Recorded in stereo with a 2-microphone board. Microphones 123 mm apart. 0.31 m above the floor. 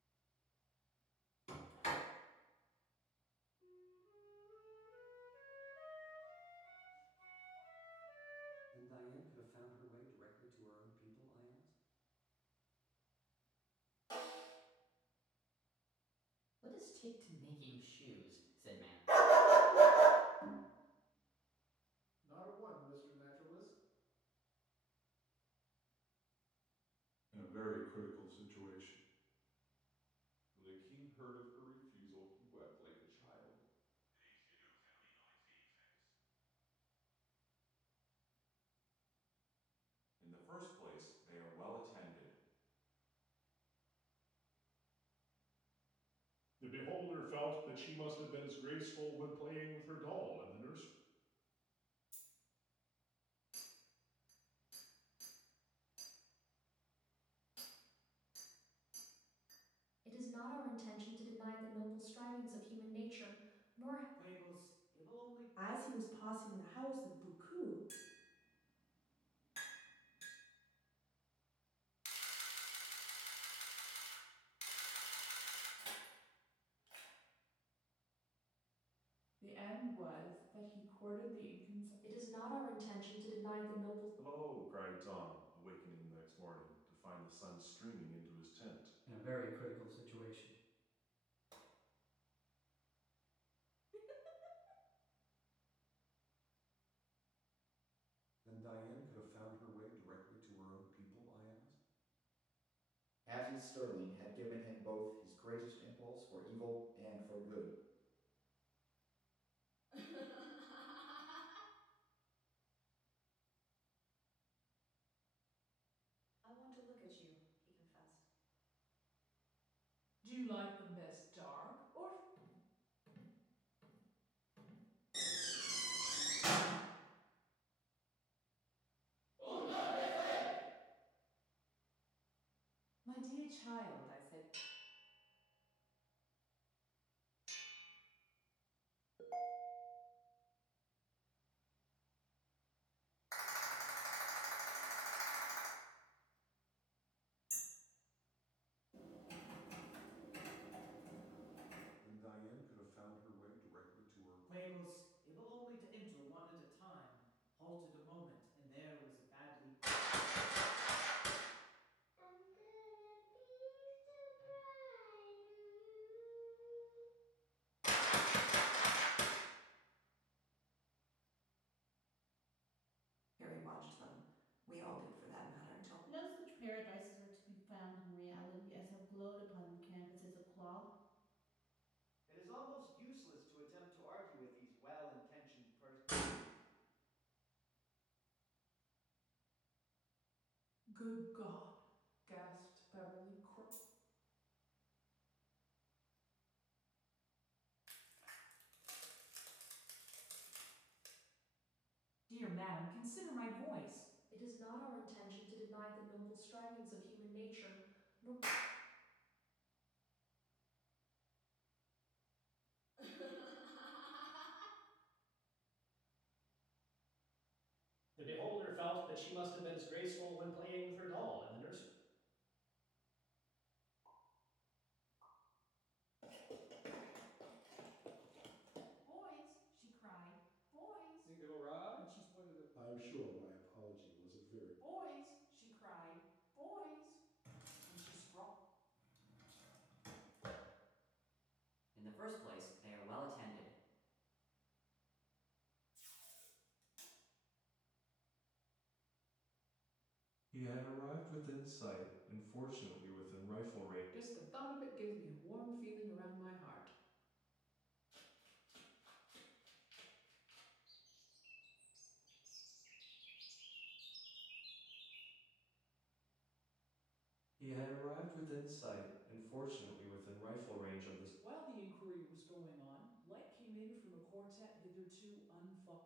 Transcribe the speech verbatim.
Then Diane could have found her way directly to her own people, I asked. What does take to making shoes? Said Man. Not a one, Mister Naturalist. In a very critical situation. When the king heard of her refusal, he wept like a child. In the first place, they are well attended. The beholder felt that she must have been as graceful when playing with her doll in the nursery. It is not our intention to deny the noble strivings of human nature, nor... As he was passing the house of Buku, the end was that he courted the incons... It is not our intention to deny the noble... Hello, cried Tom, awakening the next morning to find the sun streaming into his tent. In a very critical situation. Then Diane could have found her way directly to her own people, I asked. Atty Sterling had given him both his greatest impulse for evil and for good. I want to look at you, he confessed. Do you like them best dark or... My dear child, I said... Diane could have found her way directly to her... Quabos, able only to enter one at a time, halted a moment, and there was a badly... I'm gonna be surprised. Harry watched them. We all did, for that matter, until... No such paradises are to be found in reality as have glowed upon the canvases of cloth. It is almost useless to attempt to argue with these well-intentioned persons. Good God, gasped Beverly Crook. Dear madam, consider my voice. It is not our intention to deny the noble strivings of human nature, nor... The beholder felt that she must have been as graceful when playing with her doll in the nursery. Boys, she cried. Boys. Think it'll ride? She's one of the... I'm sure my apology was a very... Boys, she cried. Boys. And she sprawled. In the first place, they are well attended. He had arrived within sight, and fortunately within rifle range. Just the thought of it gives me a warm feeling around my heart. He had arrived within sight, and fortunately within rifle range of this. While the inquiry was going on, light came in from a quartet hitherto unfucked.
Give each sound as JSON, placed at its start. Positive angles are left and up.
{"t": 1.5, "sound": "a sliding door", "side_deg": 70, "distance_m": 1.9}
{"t": 3.6, "sound": "a flute", "side_deg": 45, "distance_m": 1.4}
{"t": 8.7, "sound": "a man speaking", "side_deg": 55, "distance_m": 1.8}
{"t": 14.1, "sound": "a snare drum", "side_deg": 30, "distance_m": 1.3}
{"t": 16.6, "sound": "a man speaking", "side_deg": 25, "distance_m": 1.6}
{"t": 19.1, "sound": "a dog barking", "side_deg": 60, "distance_m": 1.4}
{"t": 20.4, "sound": "knocking", "side_deg": 20, "distance_m": 0.8}
{"t": 22.2, "sound": "a man speaking", "side_deg": -25, "distance_m": 1.6}
{"t": 27.3, "sound": "a man speaking", "side_deg": 15, "distance_m": 1.3}
{"t": 30.6, "sound": "a man speaking", "side_deg": 35, "distance_m": 1.1}
{"t": 34.1, "sound": "whispering", "side_deg": -10, "distance_m": 1.5}
{"t": 40.2, "sound": "a man speaking", "side_deg": 20, "distance_m": 1.3}
{"t": 46.6, "sound": "a man speaking", "side_deg": 35, "distance_m": 1.7}
{"t": 52.1, "sound": "a dropped coin", "side_deg": 85, "distance_m": 0.9}
{"t": 53.5, "sound": "a clink", "side_deg": 50, "distance_m": 1.2}
{"t": 60.0, "sound": "a woman speaking", "side_deg": 0, "distance_m": 1.2}
{"t": 64.2, "sound": "a man speaking", "side_deg": 40, "distance_m": 1.8}
{"t": 65.6, "sound": "a woman speaking", "side_deg": 20, "distance_m": 1.2}
{"t": 67.9, "sound": "tapping", "side_deg": 65, "distance_m": 1.8}
{"t": 72.0, "sound": "a camera shutter", "side_deg": 70, "distance_m": 0.6}
{"t": 75.8, "sound": "crushing", "side_deg": -35, "distance_m": 1.6}
{"t": 79.4, "sound": "a woman speaking", "side_deg": -20, "distance_m": 1.5}
{"t": 82.0, "sound": "a woman speaking", "side_deg": 35, "distance_m": 2.0}
{"t": 84.2, "sound": "a man speaking", "side_deg": -15, "distance_m": 0.8}
{"t": 89.1, "sound": "a man speaking", "side_deg": -5, "distance_m": 1.3}
{"t": 91.5, "sound": "a gunshot", "side_deg": -35, "distance_m": 0.6}
{"t": 93.9, "sound": "a giggle", "side_deg": 0, "distance_m": 0.6}
{"t": 98.5, "sound": "a man speaking", "side_deg": -15, "distance_m": 0.9}
{"t": 103.3, "sound": "a man speaking", "side_deg": -35, "distance_m": 1.0}
{"t": 109.9, "sound": "laughter", "side_deg": -15, "distance_m": 1.1}
{"t": 116.4, "sound": "a woman speaking", "side_deg": 5, "distance_m": 1.6}
{"t": 120.2, "sound": "a woman speaking", "side_deg": -15, "distance_m": 1.0}
{"t": 122.4, "sound": "a rattle", "side_deg": 10, "distance_m": 0.8}
{"t": 125.1, "sound": "a door slam", "side_deg": 0, "distance_m": 0.7}
{"t": 129.4, "sound": "a shout", "side_deg": 30, "distance_m": 1.1}
{"t": 133.1, "sound": "a woman speaking", "side_deg": 40, "distance_m": 1.2}
{"t": 134.5, "sound": "a bell", "side_deg": -60, "distance_m": 0.6}
{"t": 139.2, "sound": "a ringtone", "side_deg": 10, "distance_m": 0.5}
{"t": 143.3, "sound": "a rattle", "side_deg": 25, "distance_m": 1.4}
{"t": 147.5, "sound": "hammering", "side_deg": 60, "distance_m": 1.4}
{"t": 148.9, "sound": "typing on a keyboard", "side_deg": 55, "distance_m": 1.8}
{"t": 152.0, "sound": "a man speaking", "side_deg": 20, "distance_m": 1.8}
{"t": 154.5, "sound": "a man speaking", "side_deg": 30, "distance_m": 1.5}
{"t": 159.8, "sound": "a whoosh", "side_deg": 5, "distance_m": 1.2}
{"t": 162.2, "sound": "singing", "side_deg": 20, "distance_m": 0.7}
{"t": 167.8, "sound": "a whoosh", "side_deg": 85, "distance_m": 0.5}
{"t": 173.4, "sound": "a woman speaking", "side_deg": -25, "distance_m": 1.2}
{"t": 176.1, "sound": "a woman speaking", "side_deg": 50, "distance_m": 1.8}
{"t": 182.3, "sound": "a man speaking", "side_deg": 20, "distance_m": 1.3}
{"t": 186.1, "sound": "a door slam", "side_deg": 15, "distance_m": 0.7}
{"t": 190.9, "sound": "a woman speaking", "side_deg": 35, "distance_m": 1.9}
{"t": 193.7, "sound": "a dropped coin", "side_deg": 45, "distance_m": 0.8}
{"t": 197.9, "sound": "a crack", "side_deg": -25, "distance_m": 0.6}
{"t": 202.3, "sound": "a woman speaking", "side_deg": 40, "distance_m": 1.8}
{"t": 204.3, "sound": "a woman speaking", "side_deg": 20, "distance_m": 1.1}
{"t": 208.4, "sound": "a clap", "side_deg": 40, "distance_m": 1.2}
{"t": 213.0, "sound": "laughter", "side_deg": 25, "distance_m": 1.0}
{"t": 218.2, "sound": "a man speaking", "side_deg": -35, "distance_m": 1.1}
{"t": 224.1, "sound": "a pop", "side_deg": 65, "distance_m": 1.7}
{"t": 226.2, "sound": "footsteps", "side_deg": 55, "distance_m": 1.5}
{"t": 229.1, "sound": "a woman speaking", "side_deg": 50, "distance_m": 2.0}
{"t": 231.2, "sound": "a woman speaking", "side_deg": 10, "distance_m": 0.9}
{"t": 232.8, "sound": "a man speaking", "side_deg": 55, "distance_m": 1.8}
{"t": 234.8, "sound": "a woman speaking", "side_deg": 25, "distance_m": 1.9}
{"t": 237.4, "sound": "a drawer", "side_deg": -15, "distance_m": 0.7}
{"t": 241.9, "sound": "a man speaking", "side_deg": 25, "distance_m": 2.0}
{"t": 245.9, "sound": "tape being pulled", "side_deg": 15, "distance_m": 1.8}
{"t": 250.5, "sound": "a man speaking", "side_deg": 40, "distance_m": 2.0}
{"t": 254.1, "sound": "a woman speaking", "side_deg": 5, "distance_m": 0.9}
{"t": 258.1, "sound": "crumpling", "side_deg": 40, "distance_m": 1.4}
{"t": 260.9, "sound": "a bird", "side_deg": 30, "distance_m": 1.2}
{"t": 267.6, "sound": "a man speaking", "side_deg": 45, "distance_m": 1.8}
{"t": 271.4, "sound": "a woman speaking", "side_deg": -25, "distance_m": 1.3}